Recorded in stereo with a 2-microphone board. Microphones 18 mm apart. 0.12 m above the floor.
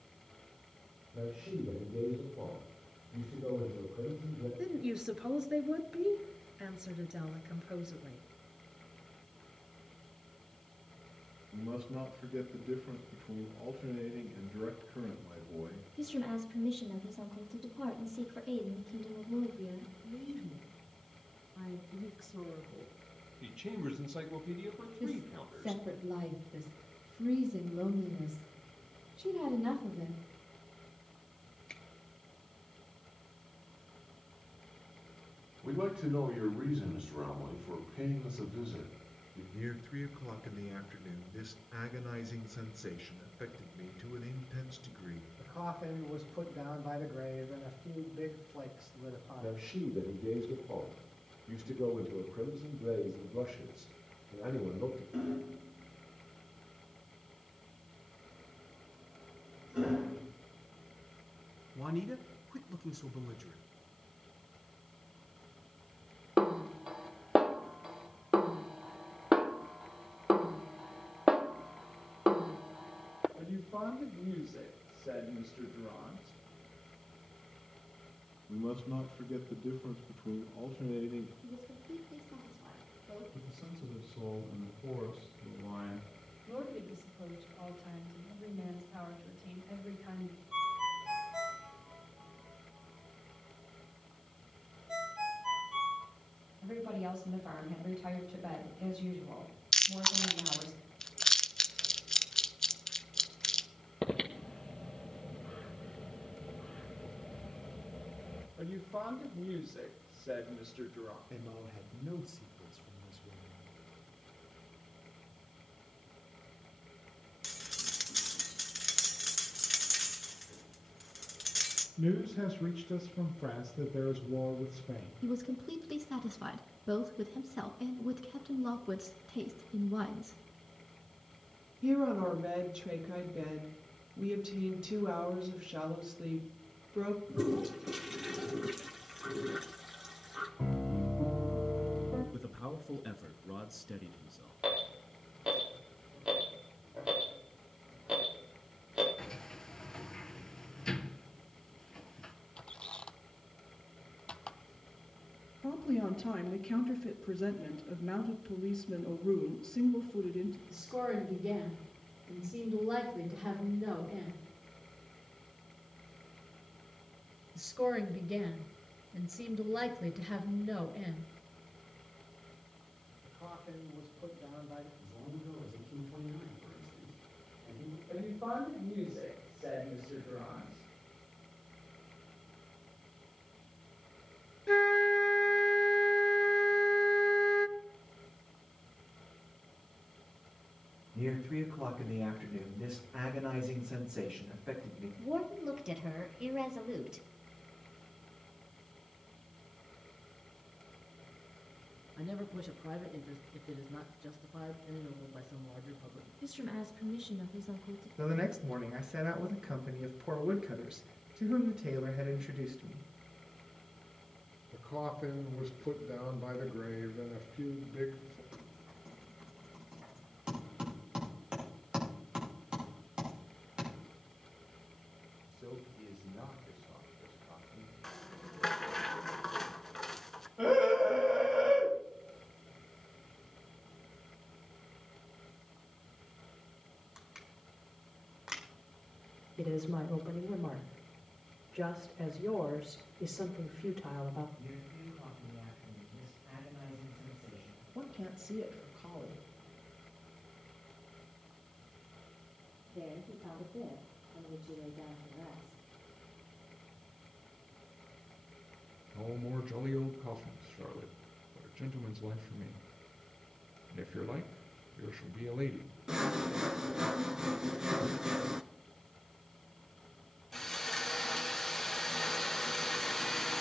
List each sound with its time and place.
1.1 s a man speaking: 60° right (ahead or behind), 7 m
4.6 s a woman speaking: 40° right (ahead or behind), 1.5 m
11.5 s a man speaking: 55° right (ahead or behind), 2.5 m
16.0 s a woman speaking: 10° right (ahead or behind), 4 m
20.0 s a woman speaking: 5° left (ahead or behind), 2 m
23.4 s a man speaking: 40° right (ahead or behind), 2.5 m
25.0 s a woman speaking: 70° right (ahead or behind), 4 m
31.7 s a finger snap: 55° left (ahead or behind), 1.8 m
35.6 s a man speaking: 80° right, 7.5 m
39.5 s a man speaking: 5° right (ahead or behind), 1.7 m
45.4 s a man speaking: 35° right (ahead or behind), 4.5 m
49.4 s a man speaking: 35° right (ahead or behind), 5 m
55.1 s hammering: 80° right, 6 m
61.8 s a man speaking: 5° left (ahead or behind), 1.1 m
66.4 s a snare drum: 40° right (ahead or behind), 0.6 m
73.4 s a woman speaking: 45° right (ahead or behind), 7.5 m
78.5 s a man speaking: 35° left (ahead or behind), 3 m
81.4 s a woman speaking: 70° right (ahead or behind), 5 m
83.3 s a man speaking: 30° right (ahead or behind), 8 m
86.5 s a woman speaking: 40° right (ahead or behind), 8 m
90.5 s a ringtone: 40° right (ahead or behind), 2 m
96.6 s a woman speaking: 75° right (ahead or behind), 9.5 m
99.7 s chewing: 30° left (ahead or behind), 0.5 m
104.0 s breathing: 45° left (ahead or behind), 1.5 m
108.6 s a woman speaking: 35° right (ahead or behind), 3 m
111.3 s a man speaking: 30° right (ahead or behind), 2 m
117.4 s cutlery clinking: 5° right (ahead or behind), 1.0 m
122.0 s a man speaking: 10° right (ahead or behind), 2.5 m
125.2 s a woman speaking: 20° right (ahead or behind), 1.2 m
131.8 s a woman speaking: 65° right (ahead or behind), 3.5 m
137.3 s a toilet flushing: 20° right (ahead or behind), 1.9 m
140.6 s a piano: 25° right (ahead or behind), 4.5 m
142.3 s a man speaking: 10° right (ahead or behind), 1.2 m
144.6 s an alarm: 60° right (ahead or behind), 4.5 m
149.2 s a sliding door: 40° left (ahead or behind), 1.0 m
152.6 s a squeak: 75° left (ahead or behind), 0.5 m
155.6 s a woman speaking: 30° left (ahead or behind), 3 m
160.7 s a woman speaking: 60° right (ahead or behind), 5.5 m
167.6 s a woman speaking: 15° right (ahead or behind), 2.0 m
173.2 s a man speaking: 55° right (ahead or behind), 4 m
175.0 s a man speaking: 80° right, 8 m
178.1 s a woman speaking: 80° right, 9 m
184.7 s a flute: 40° left (ahead or behind), 0.6 m
191.1 s a man speaking: 55° right (ahead or behind), 7 m
195.2 s a woman speaking: 40° right (ahead or behind), 2.5 m
202.2 s a man speaking: 40° right (ahead or behind), 1.9 m
206.4 s a woman speaking: 20° right (ahead or behind), 2 m
208.2 s a man speaking: 50° right (ahead or behind), 2.5 m
214.7 s a man speaking: 10° left (ahead or behind), 2.5 m
218.5 s typing on a keyboard: 55° right (ahead or behind), 7.5 m
225.5 s a man speaking: 50° right (ahead or behind), 7 m
228.0 s a rattle: 20° left (ahead or behind), 0.5 m
230.6 s a scream: 75° right (ahead or behind), 9.5 m
237.2 s crushing: 35° right (ahead or behind), 2 m
239.6 s a woman speaking: 20° right (ahead or behind), 6.5 m
244.6 s a man speaking: 60° right (ahead or behind), 7 m
247.9 s a woman speaking: 70° right (ahead or behind), 4 m
252.9 s a woman speaking: 65° right (ahead or behind), 3.5 m
259.1 s a man speaking: 45° right (ahead or behind), 2 m
266.1 s sawing: 30° right (ahead or behind), 0.7 m
270.5 s sawing: 15° left (ahead or behind), 2.5 m